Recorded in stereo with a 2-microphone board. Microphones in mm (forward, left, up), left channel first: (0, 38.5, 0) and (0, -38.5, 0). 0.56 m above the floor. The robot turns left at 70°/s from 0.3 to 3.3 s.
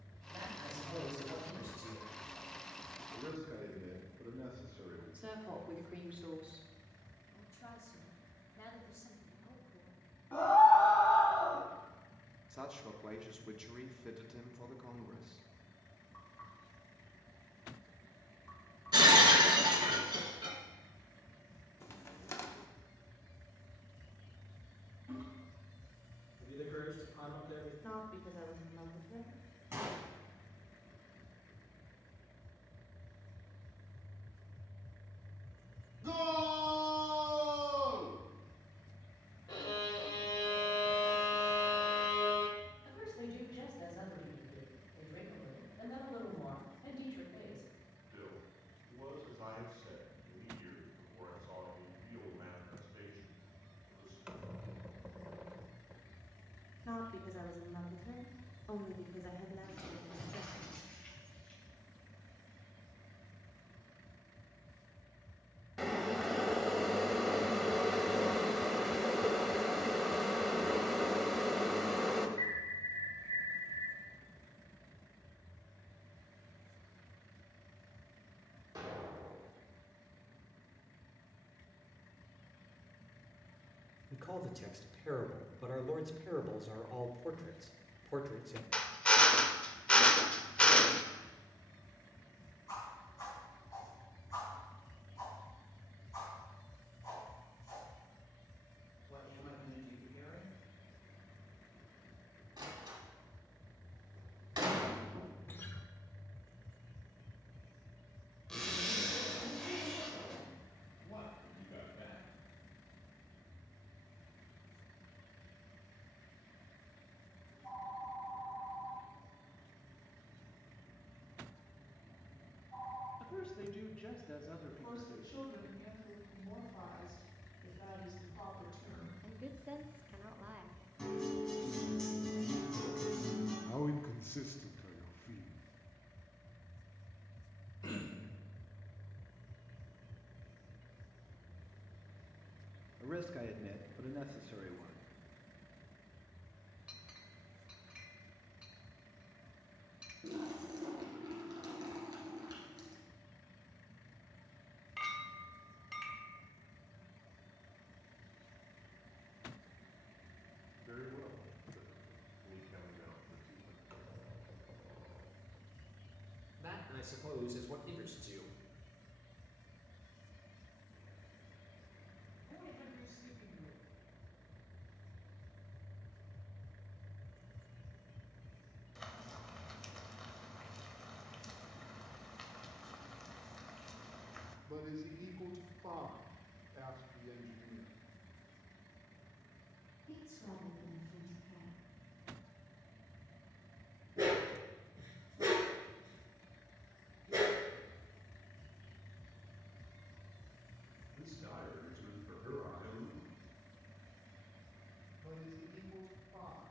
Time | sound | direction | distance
0.3 | a man speaking | 60° right | 4 m
3.1 | a man speaking | 30° right (ahead or behind) | 2 m
5.1 | a woman speaking | 15° right (ahead or behind) | 1.2 m
7.3 | a woman speaking | 40° left (ahead or behind) | 1.0 m
10.3 | a scream | 30° left (ahead or behind) | 1.6 m
12.5 | a man speaking | 10° right (ahead or behind) | 0.8 m
16.1 | knocking | 30° left (ahead or behind) | 1.9 m
18.9 | breaking glass | 80° right | 1.3 m
21.8 | a crack | 35° left (ahead or behind) | 0.6 m
25.1 | a toilet flushing | 30° right (ahead or behind) | 3.5 m
26.4 | a man speaking | 60° left (ahead or behind) | 4.5 m
27.8 | a woman speaking | 20° left (ahead or behind) | 1.3 m
29.7 | a gunshot | 35° right (ahead or behind) | 1.3 m
36.0 | a shout | 45° right (ahead or behind) | 3 m
39.5 | a violin | 65° left (ahead or behind) | 0.9 m
42.9 | a woman speaking | 70° left (ahead or behind) | 4 m
48.1 | a man speaking | 70° right (ahead or behind) | 3 m
54.3 | a squeak | 15° right (ahead or behind) | 0.5 m
56.9 | a woman speaking | 40° left (ahead or behind) | 1.3 m
59.6 | crumpling | 15° left (ahead or behind) | 3 m
65.8 | boiling | centre (ahead or behind) | 0.9 m
72.4 | an alarm | 70° left (ahead or behind) | 3 m
78.8 | an explosion | 50° right (ahead or behind) | 1.4 m
84.1 | a man speaking | centre (ahead or behind) | 1.1 m
88.7 | a drill | 15° left (ahead or behind) | 0.6 m
92.7 | a whoosh | 50° left (ahead or behind) | 4.5 m
99.1 | a woman speaking | 55° left (ahead or behind) | 4.5 m
102.6 | a door slam | 75° right (ahead or behind) | 2.5 m
105.5 | a guitar | 30° left (ahead or behind) | 0.5 m
108.5 | a zipper | 10° left (ahead or behind) | 1.7 m
111.0 | a man speaking | 65° left (ahead or behind) | 2 m
117.5 | a phone ringing | 55° left (ahead or behind) | 4 m
123.2 | a woman speaking | 15° left (ahead or behind) | 1.0 m
124.7 | a woman speaking | 75° left (ahead or behind) | 4.5 m
129.2 | a woman speaking | 20° right (ahead or behind) | 0.6 m
131.0 | a guitar | 10° left (ahead or behind) | 3.5 m
133.7 | a man speaking | 30° left (ahead or behind) | 0.7 m
137.8 | throat clearing | 70° left (ahead or behind) | 1.5 m
143.0 | a man speaking | 20° right (ahead or behind) | 0.7 m
146.9 | a clink | 15° right (ahead or behind) | 1.2 m
150.2 | a splash | 65° right (ahead or behind) | 2 m
155.0 | a clink | centre (ahead or behind) | 1.1 m
160.9 | a man speaking | 40° right (ahead or behind) | 1.1 m
163.9 | a squeak | 30° right (ahead or behind) | 0.8 m
166.6 | a man speaking | 35° right (ahead or behind) | 1.5 m
172.4 | a woman speaking | 35° left (ahead or behind) | 2.5 m
178.9 | frying | 5° left (ahead or behind) | 0.8 m
184.7 | a man speaking | 55° right (ahead or behind) | 1.1 m
190.1 | a woman speaking | 40° left (ahead or behind) | 2.5 m
194.2 | a dog barking | 50° right (ahead or behind) | 3 m
201.2 | a man speaking | 60° right (ahead or behind) | 2.5 m
205.2 | a man speaking | 45° right (ahead or behind) | 2.5 m